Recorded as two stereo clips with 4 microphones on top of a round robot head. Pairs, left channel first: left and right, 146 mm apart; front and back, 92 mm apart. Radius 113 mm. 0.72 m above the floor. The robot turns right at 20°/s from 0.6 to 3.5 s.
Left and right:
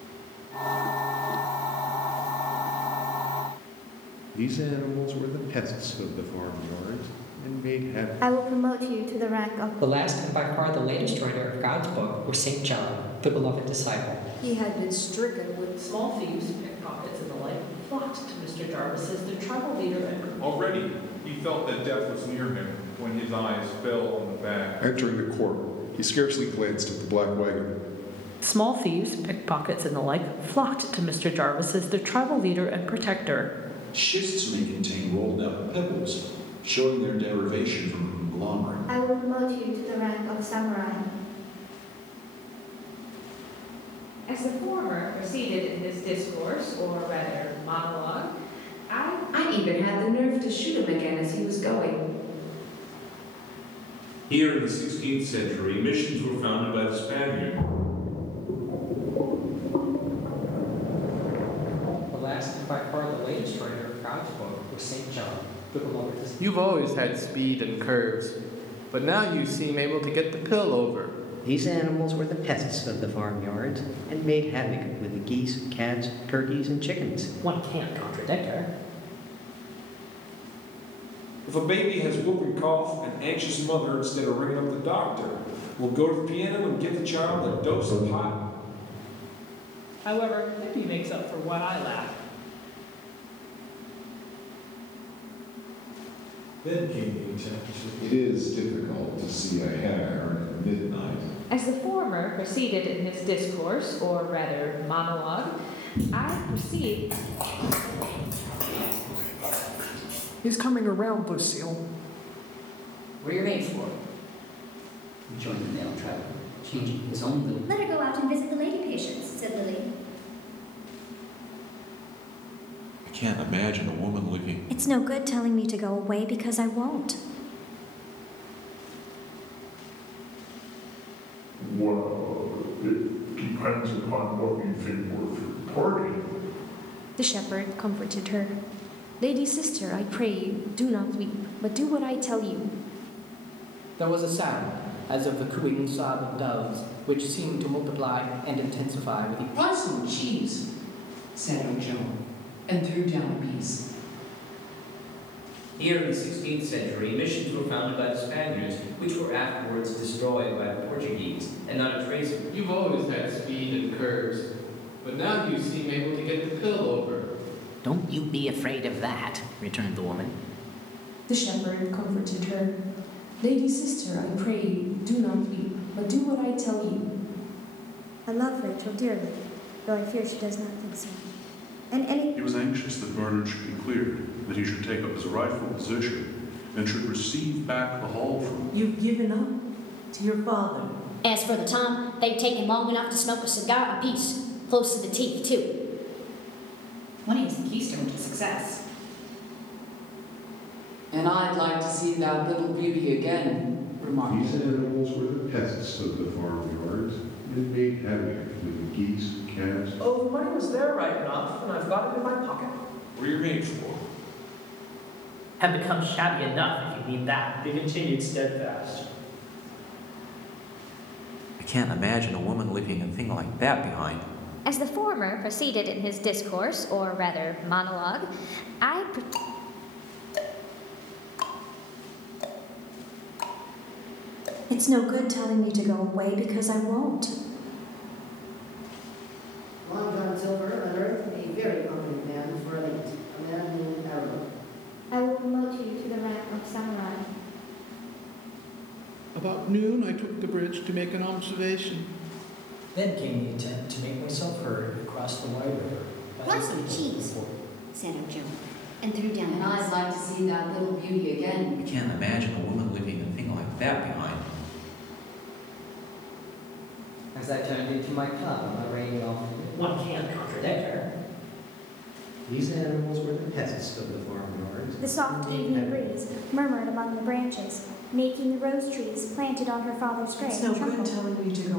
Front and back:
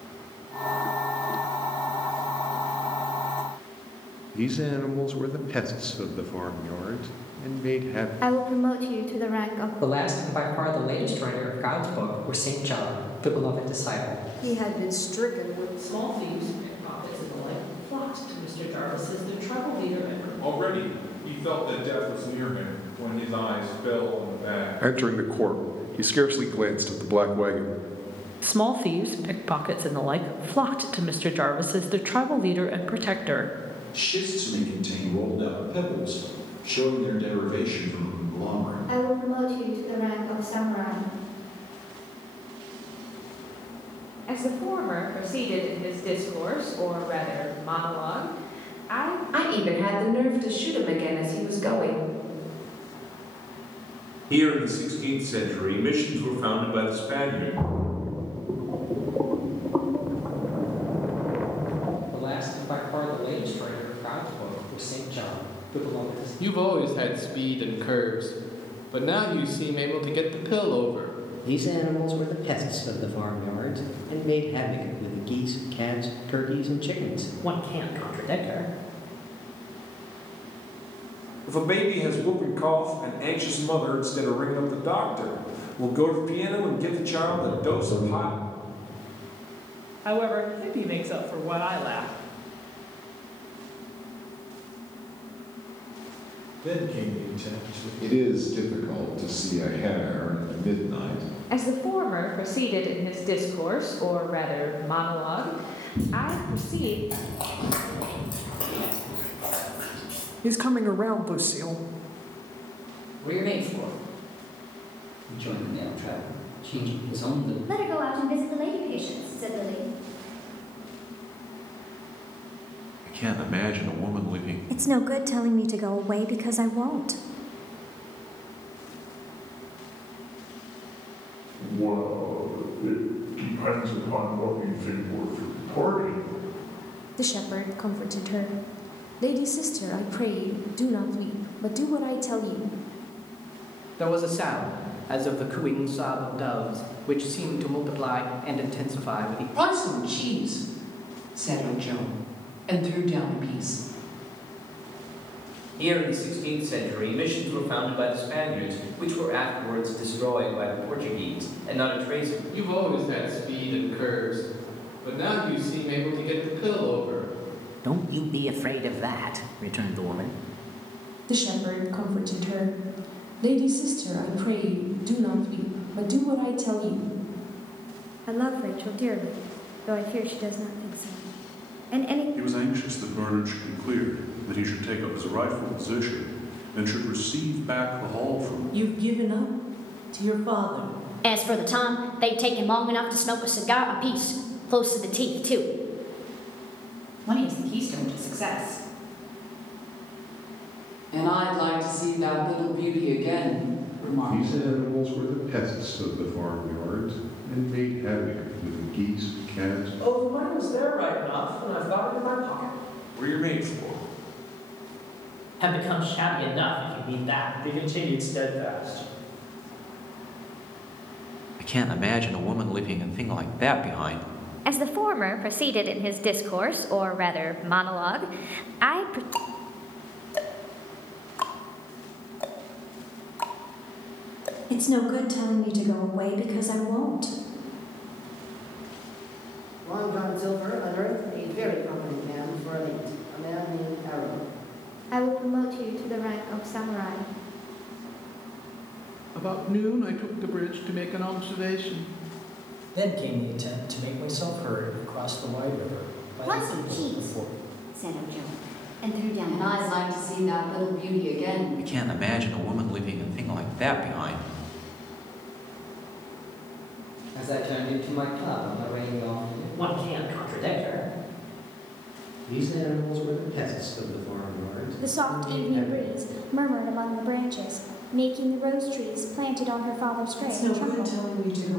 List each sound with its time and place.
4.3 s a man speaking: 80° left, 0.7 m
8.2 s a woman speaking: 40° right, 0.8 m
9.8 s a man speaking: 60° right, 1.3 m
14.4 s a woman speaking: 40° left, 1.1 m
15.8 s a woman speaking: 10° right, 3.5 m
20.4 s a man speaking: 10° left, 1.4 m
24.8 s a man speaking: 110° left, 0.9 m
28.4 s a woman speaking: 145° right, 0.6 m
33.9 s a man speaking: 35° right, 1.8 m
38.9 s a woman speaking: 15° right, 2.5 m
44.3 s a woman speaking: 70° left, 1.3 m
49.3 s a woman speaking: 110° left, 3 m
54.3 s a man speaking: 120° left, 3.5 m
57.6 s a splash: 100° left, 0.5 m
62.1 s a man speaking: 25° left, 1.2 m
66.4 s a man speaking: 20° right, 0.9 m
71.5 s a man speaking: 5° left, 1.2 m
77.4 s a man speaking: 45° right, 0.8 m
81.5 s a man speaking: 60° left, 1.3 m
87.3 s laughter: 15° right, 2.0 m
90.0 s a woman speaking: 135° left, 1.2 m
96.6 s a man speaking: 100° left, 1.6 m
98.0 s a man speaking: 85° left, 1.3 m
101.5 s a woman speaking: 40° left, 0.8 m
106.0 s running footsteps: 130° right, 0.8 m; by 110.3 s 30° left, 3.5 m
110.4 s a woman speaking: 150° left, 0.7 m
113.2 s a man speaking: 25° left, 3 m
117.7 s a woman speaking: 100° right, 1.3 m
123.1 s a man speaking: 110° right, 0.7 m
124.7 s a woman speaking: 175° left, 0.6 m
131.6 s a man speaking: 5° left, 3.5 m
137.2 s a woman speaking: 10° right, 0.8 m
144.0 s a man speaking: 75° right, 1.1 m
149.6 s a woman speaking: 100° left, 3 m
155.8 s a man speaking: 110° left, 3.5 m
162.5 s a man speaking: 35° left, 3 m
167.8 s a man speaking: 175° right, 0.6 m
171.3 s a woman speaking: 155° left, 1.5 m
178.3 s a woman speaking: 130° right, 0.8 m
182.4 s a man speaking: 165° left, 1.1 m
188.7 s a woman speaking: 155° right, 1.0 m
191.2 s a woman speaking: 65° left, 1.1 m
197.3 s a woman speaking: 110° right, 1.7 m
201.1 s a woman speaking: 30° right, 2 m
204.3 s a man speaking: 105° left, 1.4 m
210.0 s a woman speaking: 5° left, 3.5 m
213.2 s a man speaking: 55° left, 1.8 m
215.6 s a man speaking: 15° right, 1.8 m
217.6 s a man speaking: 55° left, 3.5 m
221.6 s a man speaking: 55° left, 0.7 m
224.7 s a woman speaking: 125° left, 0.5 m
229.3 s ticking: 70° left, 0.6 m
234.7 s a woman speaking: 30° right, 1.2 m
239.8 s a man speaking: 70° left, 3.5 m
245.1 s a woman speaking: 85° left, 1.0 m
249.3 s a man speaking: 75° right, 0.7 m
252.9 s a man speaking: 145° left, 1.6 m
256.5 s a woman speaking: 110° right, 0.9 m
259.5 s a woman speaking: 80° left, 3 m
261.8 s a man speaking: 95° left, 1.4 m
267.4 s a man speaking: 25° left, 1.5 m
269.8 s a man speaking: 80° left, 2.5 m
272.5 s a man speaking: 25° left, 2 m
275.0 s a woman speaking: 160° right, 0.7 m
280.4 s a woman speaking: 5° left, 2.5 m